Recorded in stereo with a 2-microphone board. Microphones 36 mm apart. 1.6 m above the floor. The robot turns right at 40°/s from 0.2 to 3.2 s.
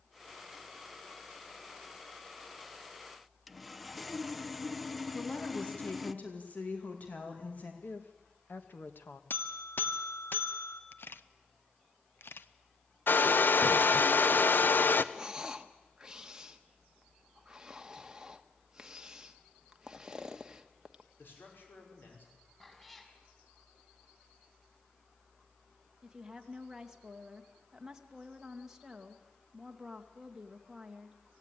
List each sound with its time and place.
3.5 s sawing: 5° right (ahead or behind), 0.6 m
5.1 s a woman speaking: 45° left (ahead or behind), 2.5 m
7.8 s a woman speaking: 65° left (ahead or behind), 1.5 m
9.3 s a buzzer: 65° left (ahead or behind), 1.4 m
10.9 s a camera shutter: 85° left, 0.7 m
13.1 s a hair dryer: 65° left (ahead or behind), 0.8 m
15.1 s breathing: 20° right (ahead or behind), 1.1 m
21.2 s a man speaking: 75° left (ahead or behind), 6 m
22.6 s a cat meowing: 5° left (ahead or behind), 3.5 m
26.0 s a woman speaking: 15° right (ahead or behind), 2 m